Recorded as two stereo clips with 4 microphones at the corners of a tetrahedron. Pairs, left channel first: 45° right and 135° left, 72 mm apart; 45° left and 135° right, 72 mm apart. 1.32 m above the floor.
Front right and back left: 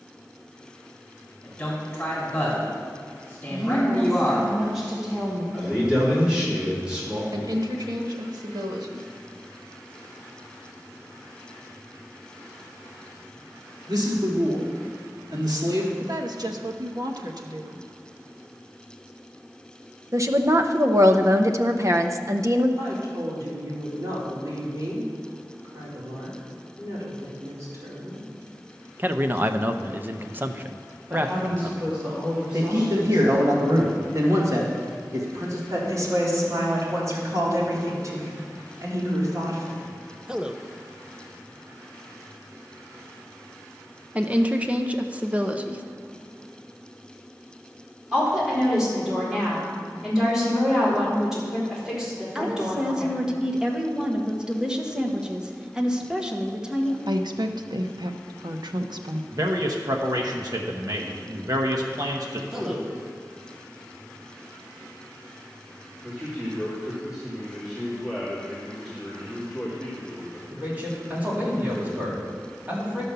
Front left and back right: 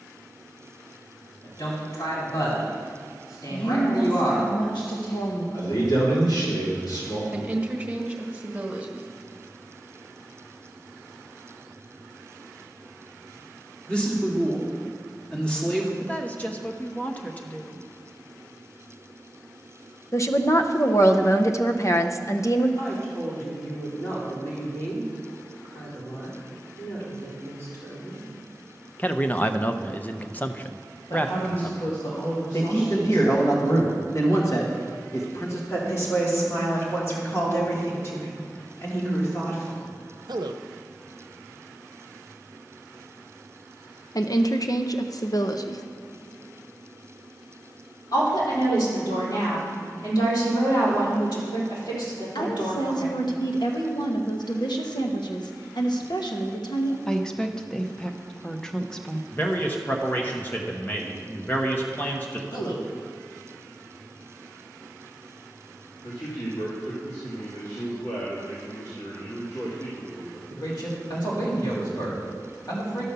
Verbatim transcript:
Don't try to bug. Stand right where you are. You have much to tell me. A leader initiated swap. An interchange of civility. This is the rule, and the slave... But that is just what we want her to do. Though she would not for the world have owned it to her parents, Undine would... I told you you would not believe me, cried the one. You're not taking this true. Katerina Ivanovna is in consumption. But how are you supposed to hold... They teach them here all around the room. Then one said, is Princess... But this way smile at once recalled everything to him, and he grew thoughtful. Hello. An interchange of civility. I'll put a notice in the door now, and Darcy wrote out one which a clerk affixed to the front door. Alex says you are to eat every one of those delicious sandwiches, and especially the tiny... I expect they packed our trunks by... Various preparations had been made, and various plans to... Hello. Richard Keeper, Christmas and we're so glad that you served you enjoy people. Great ship, that's all waiting to be able to start. I'm afraid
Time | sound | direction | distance
1.4 | a man speaking | 25° left | 2.5 m
3.5 | a woman speaking | 45° left | 1.3 m
5.5 | a man speaking | 50° left | 4.5 m
7.3 | a woman speaking | 150° left | 1.3 m
13.9 | a man speaking | 120° left | 2 m
16.0 | a woman speaking | 110° left | 1.0 m
20.1 | a woman speaking | 90° left | 0.7 m
22.8 | a woman speaking | 95° left | 4.5 m
29.0 | a man speaking | 95° left | 0.5 m
31.1 | a woman speaking | 60° left | 1.9 m
32.5 | a man speaking | 90° left | 1.5 m
35.7 | a woman speaking | 95° left | 3 m
40.3 | a man speaking | 150° right | 0.7 m
44.1 | a woman speaking | 65° left | 0.7 m
48.1 | a woman speaking | 50° left | 3.5 m
52.4 | a woman speaking | 55° left | 1.2 m
57.1 | a woman speaking | 125° left | 0.8 m
59.3 | a man speaking | 105° left | 1.0 m
62.5 | a man speaking | 45° left | 1.9 m
66.0 | a man speaking | 50° left | 2.5 m
70.5 | a man speaking | 65° left | 3 m